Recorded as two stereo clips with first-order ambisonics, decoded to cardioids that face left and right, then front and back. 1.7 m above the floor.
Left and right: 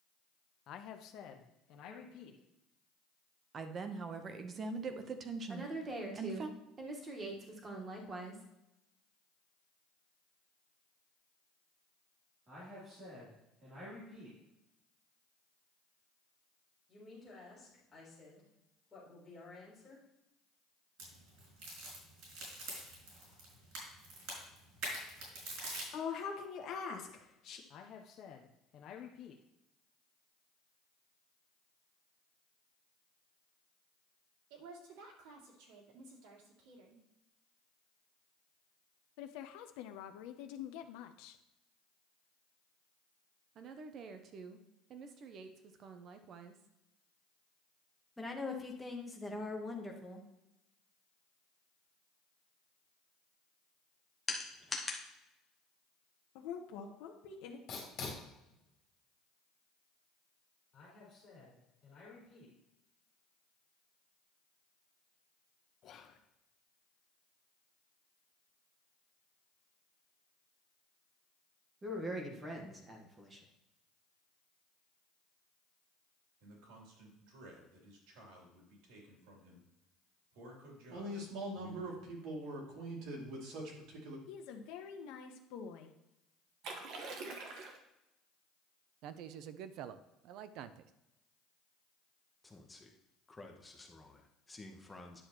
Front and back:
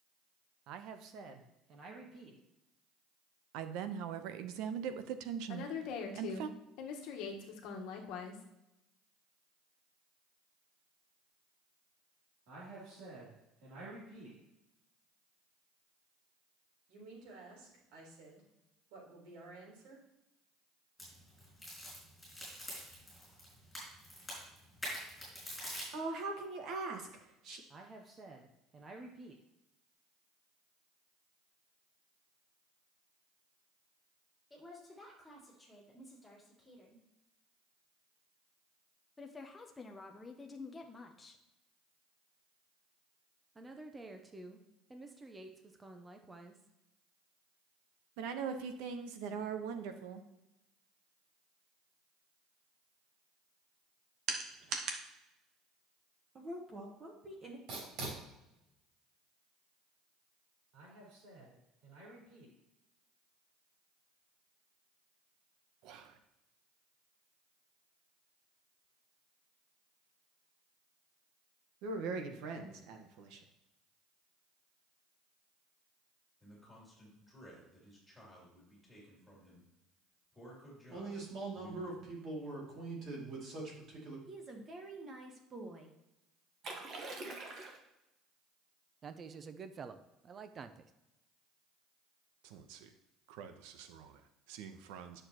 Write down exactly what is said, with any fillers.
I have said, and I repeat. I then, however, examined it with attention Another day or and two, found and Mister Yates was gone likewise. I have said, and I repeat. You mean to ask, I said, what will be our answer? Oh, how can you ask? She... I have said, and I repeat. It was to that class of trade that Missus Darcy catered. But if there has been a robbery, they didn't get much. Another day or two, and Mister Yates was gone likewise. But I know a few things that are wonderful. A rope walk won't be in it. I have said, and I repeat. We were very good friends, added Felicia. In the constant dread that his child would be taken from him, Porrico Jones... Only a small number of people were acquainted with such particular... He is a very nice boy. Dantes is a good fellow. I like Dantes. Excellency, cried the Cicerone, seeing Franz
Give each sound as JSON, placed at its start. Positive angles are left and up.
{"t": 0.7, "sound": "a man speaking", "azimuth_deg": 145, "distance_m": 0.5}
{"t": 3.5, "sound": "a woman speaking", "azimuth_deg": -155, "distance_m": 0.7}
{"t": 5.5, "sound": "a woman speaking", "azimuth_deg": -25, "distance_m": 1.3}
{"t": 12.5, "sound": "a man speaking", "azimuth_deg": -155, "distance_m": 3.0}
{"t": 16.9, "sound": "a woman speaking", "azimuth_deg": 170, "distance_m": 4.0}
{"t": 21.0, "sound": "a crack", "azimuth_deg": -85, "distance_m": 4.5}
{"t": 25.9, "sound": "a woman speaking", "azimuth_deg": 140, "distance_m": 1.6}
{"t": 27.7, "sound": "a man speaking", "azimuth_deg": 120, "distance_m": 0.6}
{"t": 34.5, "sound": "a woman speaking", "azimuth_deg": -90, "distance_m": 2.5}
{"t": 39.2, "sound": "a woman speaking", "azimuth_deg": 80, "distance_m": 0.6}
{"t": 43.5, "sound": "a woman speaking", "azimuth_deg": -105, "distance_m": 0.6}
{"t": 48.2, "sound": "a woman speaking", "azimuth_deg": 180, "distance_m": 1.1}
{"t": 54.3, "sound": "crushing", "azimuth_deg": 165, "distance_m": 1.0}
{"t": 56.4, "sound": "a woman speaking", "azimuth_deg": 110, "distance_m": 1.0}
{"t": 57.7, "sound": "writing", "azimuth_deg": 140, "distance_m": 4.0}
{"t": 60.7, "sound": "a man speaking", "azimuth_deg": 145, "distance_m": 5.0}
{"t": 65.8, "sound": "whispering", "azimuth_deg": 145, "distance_m": 0.9}
{"t": 71.8, "sound": "a man speaking", "azimuth_deg": -160, "distance_m": 1.2}
{"t": 76.4, "sound": "a man speaking", "azimuth_deg": -85, "distance_m": 3.0}
{"t": 80.9, "sound": "a man speaking", "azimuth_deg": -125, "distance_m": 2.5}
{"t": 84.3, "sound": "a woman speaking", "azimuth_deg": 110, "distance_m": 1.1}
{"t": 86.6, "sound": "a splash", "azimuth_deg": -125, "distance_m": 1.1}
{"t": 89.0, "sound": "a man speaking", "azimuth_deg": -115, "distance_m": 0.5}
{"t": 92.4, "sound": "a man speaking", "azimuth_deg": 170, "distance_m": 0.8}